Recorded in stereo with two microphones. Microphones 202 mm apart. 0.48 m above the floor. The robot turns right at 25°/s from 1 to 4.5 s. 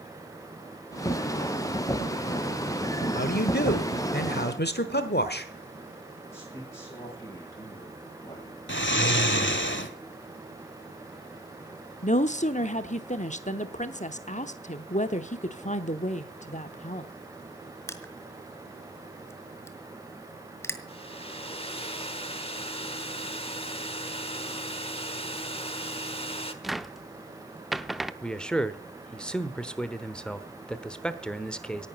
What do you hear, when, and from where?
3.1 s a man speaking: 70° left, 1.2 m; by 5.5 s 105° left, 1.2 m
6.3 s a man speaking: 15° left (ahead or behind), 9.5 m
8.7 s snoring: 70° left (ahead or behind), 1.5 m
12.0 s a woman speaking: 35° left (ahead or behind), 0.8 m
17.9 s crushing: 15° left (ahead or behind), 1.4 m
20.9 s a hair dryer: 30° left (ahead or behind), 1.2 m
26.6 s a cupboard door: centre (ahead or behind), 0.6 m
28.2 s a man speaking: 5° left (ahead or behind), 1.1 m